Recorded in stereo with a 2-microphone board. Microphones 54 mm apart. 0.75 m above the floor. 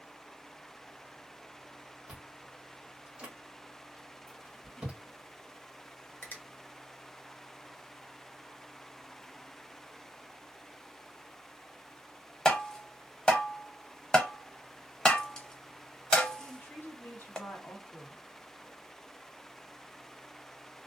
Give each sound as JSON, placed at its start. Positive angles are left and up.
{"t": 2.1, "sound": "chewing", "side_deg": -20, "distance_m": 1.5}
{"t": 6.2, "sound": "a finger snap", "side_deg": 35, "distance_m": 0.8}
{"t": 12.4, "sound": "tapping", "side_deg": 15, "distance_m": 0.6}
{"t": 16.4, "sound": "a woman speaking", "side_deg": 40, "distance_m": 1.6}